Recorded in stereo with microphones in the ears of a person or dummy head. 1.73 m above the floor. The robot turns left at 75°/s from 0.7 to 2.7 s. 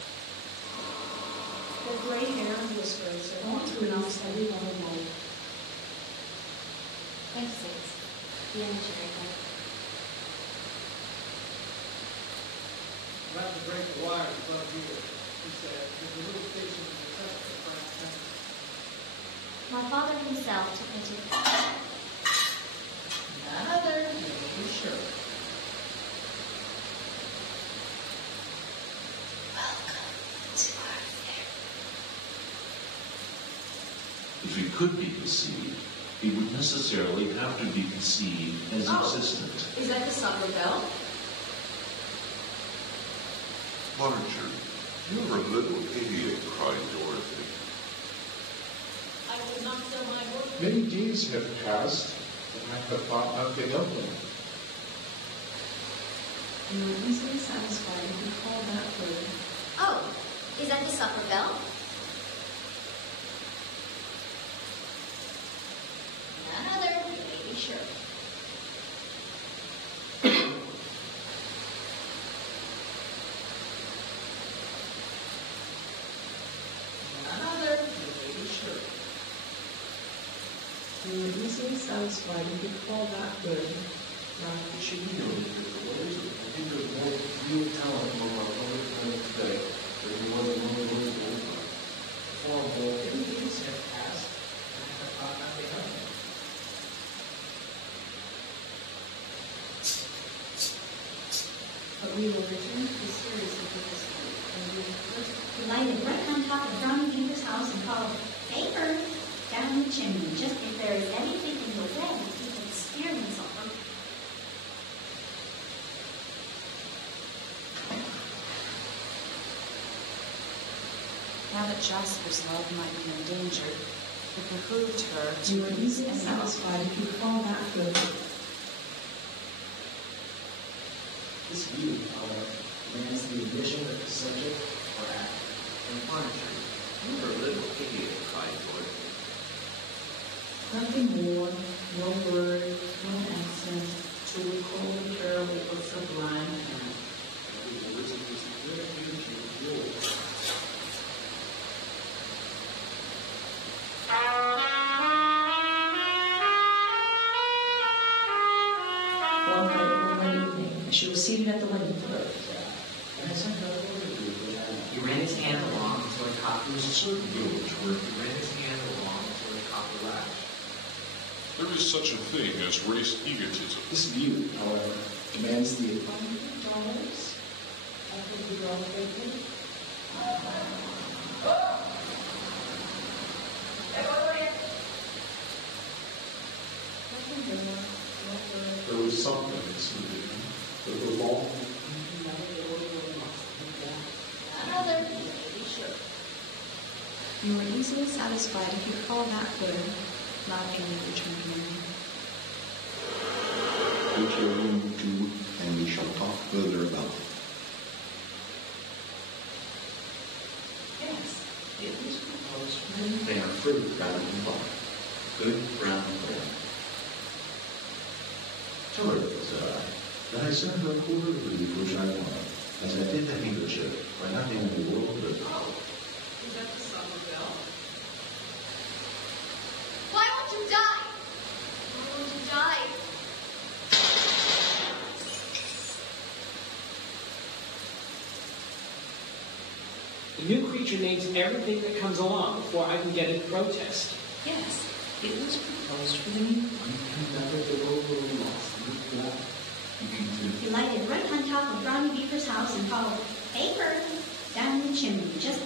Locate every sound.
1.8 s a woman speaking: 5° right, 0.9 m; by 4.4 s 70° right, 0.9 m
3.4 s a woman speaking: 20° right (ahead or behind), 1.3 m
7.3 s a woman speaking: 15° left (ahead or behind), 0.6 m
13.3 s a man speaking: 50° right (ahead or behind), 1.3 m
19.7 s a woman speaking: 85° right, 0.7 m
21.3 s dishes clattering: 40° left (ahead or behind), 1.4 m
23.3 s a woman speaking: 55° right (ahead or behind), 2.0 m
29.5 s whispering: 10° right (ahead or behind), 1.3 m
34.4 s a man speaking: 15° left (ahead or behind), 1.8 m
38.9 s a woman speaking: 75° left (ahead or behind), 0.7 m
44.0 s a man speaking: 80° right, 0.6 m
49.3 s a woman speaking: 50° right (ahead or behind), 1.1 m
50.6 s a man speaking: 30° right (ahead or behind), 1.5 m
56.7 s a woman speaking: 70° right (ahead or behind), 0.9 m
59.8 s a woman speaking: 75° left (ahead or behind), 0.7 m
66.3 s a woman speaking: 35° left (ahead or behind), 0.7 m
70.2 s a cough: 40° right (ahead or behind), 0.6 m
77.0 s a woman speaking: 20° left (ahead or behind), 1.9 m
81.0 s a woman speaking: 45° left (ahead or behind), 1.1 m
84.7 s a man speaking: 80° right, 0.8 m
86.4 s a man speaking: 70° right (ahead or behind), 1.0 m
93.0 s a man speaking: 5° right (ahead or behind), 1.1 m
99.8 s a dropped coin: 50° right (ahead or behind), 2.0 m
102.0 s a woman speaking: 60° right (ahead or behind), 1.2 m
105.6 s a woman speaking: 10° right (ahead or behind), 1.9 m
110.6 s a woman speaking: 10° right (ahead or behind), 0.9 m
117.8 s a splash: 10° right (ahead or behind), 1.3 m
121.5 s a woman speaking: 85° right, 0.5 m
125.5 s a woman speaking: 55° right (ahead or behind), 1.5 m
128.0 s a snare drum: 65° right (ahead or behind), 0.9 m
131.5 s a man speaking: 20° right (ahead or behind), 0.9 m
136.1 s a man speaking: 70° right (ahead or behind), 0.7 m
140.7 s a woman speaking: 60° right (ahead or behind), 1.7 m
147.5 s a man speaking: 55° left (ahead or behind), 0.7 m
150.0 s crushing: 35° left (ahead or behind), 1.6 m
154.1 s a trumpet: 30° right (ahead or behind), 1.0 m
159.5 s a woman speaking: 25° left (ahead or behind), 0.9 m
162.0 s a man speaking: 15° right (ahead or behind), 1.4 m
164.9 s a man speaking: 30° right (ahead or behind), 0.8 m
166.6 s a man speaking: 35° left (ahead or behind), 1.5 m
168.0 s a man speaking: 20° left (ahead or behind), 1.8 m
171.6 s a man speaking: 65° left (ahead or behind), 0.5 m
173.9 s a man speaking: 35° left (ahead or behind), 0.7 m
176.1 s a woman speaking: 40° left (ahead or behind), 1.9 m
180.1 s a shout: 65° right (ahead or behind), 1.7 m
187.1 s a woman speaking: 65° left (ahead or behind), 0.7 m
188.9 s a man speaking: 25° left (ahead or behind), 0.9 m
191.7 s a man speaking: 55° right (ahead or behind), 1.1 m
194.3 s a woman speaking: 25° left (ahead or behind), 0.6 m
197.4 s a woman speaking: 75° left (ahead or behind), 0.5 m
202.8 s breathing: 5° right (ahead or behind), 1.4 m
204.2 s a man speaking: 50° right (ahead or behind), 0.6 m
211.0 s a woman speaking: 15° left (ahead or behind), 1.1 m
213.2 s a man speaking: 50° left (ahead or behind), 1.2 m
218.9 s a man speaking: 45° right (ahead or behind), 1.1 m
225.4 s a woman speaking: 60° right (ahead or behind), 1.1 m
230.1 s a shout: 60° left (ahead or behind), 0.6 m
233.9 s a gunshot: 15° left (ahead or behind), 0.5 m
240.4 s a man speaking: 5° left (ahead or behind), 1.7 m
244.4 s a woman speaking: 45° left (ahead or behind), 0.7 m
246.7 s a man speaking: 35° right (ahead or behind), 1.0 m
250.6 s a woman speaking: 5° right (ahead or behind), 1.4 m